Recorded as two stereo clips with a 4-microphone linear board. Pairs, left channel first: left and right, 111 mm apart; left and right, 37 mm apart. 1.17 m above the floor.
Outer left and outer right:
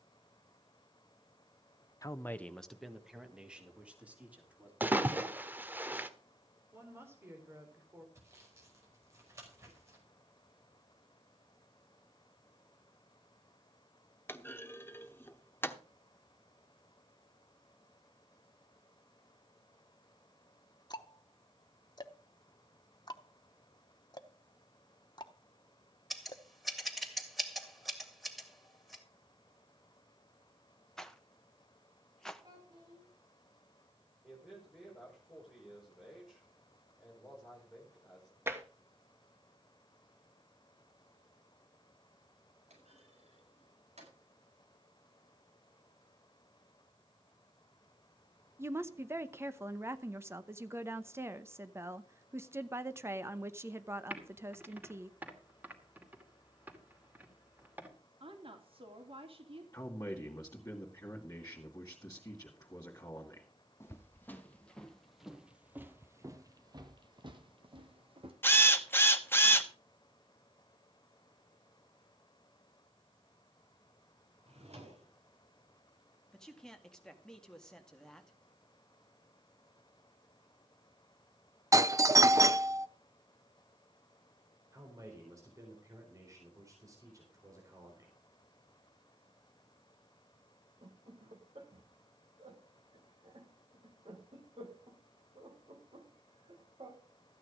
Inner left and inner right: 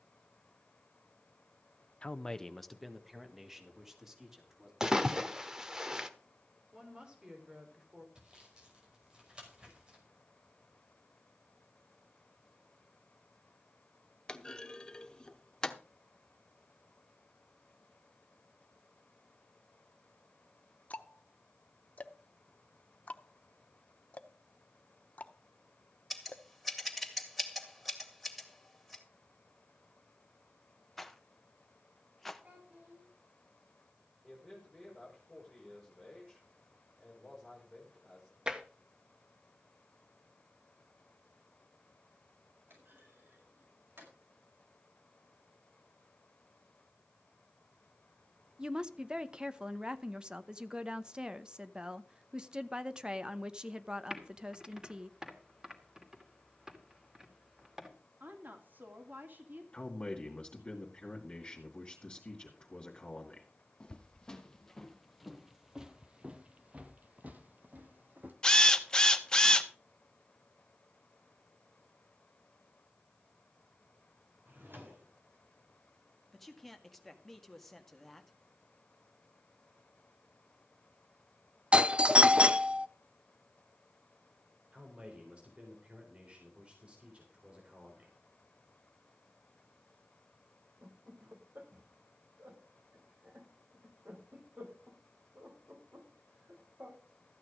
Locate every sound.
2.0 s a man speaking: 30° left (ahead or behind), 0.7 m; by 4.7 s 15° right (ahead or behind), 3.5 m
4.8 s a splash: 15° right (ahead or behind), 1.1 m
6.7 s a woman speaking: 20° right (ahead or behind), 4 m
8.2 s sawing: 25° right (ahead or behind), 5.5 m
14.3 s a clunk: 20° left (ahead or behind), 1.0 m
20.9 s ticking: 40° left (ahead or behind), 0.9 m
26.1 s scissors: centre (ahead or behind), 2.5 m
31.0 s a rattle: 5° left (ahead or behind), 1.1 m
32.4 s a child speaking: 40° right (ahead or behind), 7.5 m
34.2 s a man speaking: 5° right (ahead or behind), 5 m
38.5 s tapping: 20° right (ahead or behind), 1.5 m
42.7 s a clunk: 85° right, 6 m
48.6 s a woman speaking: 20° right (ahead or behind), 0.8 m
54.1 s typing on a keyboard: 15° right (ahead or behind), 2 m
58.2 s a woman speaking: 55° right (ahead or behind), 3 m
59.7 s a man speaking: 35° left (ahead or behind), 2 m
63.8 s footsteps: 25° left (ahead or behind), 1.8 m; by 68.3 s 55° right (ahead or behind), 2 m
68.4 s a drill: 20° left (ahead or behind), 1.2 m
74.5 s a drawer: 70° right (ahead or behind), 3.5 m
76.3 s a man speaking: 5° left (ahead or behind), 1.9 m
81.7 s a doorbell: 30° right (ahead or behind), 0.5 m
84.7 s a man speaking: 30° right (ahead or behind), 3.5 m
90.8 s laughter: 55° right (ahead or behind), 1.6 m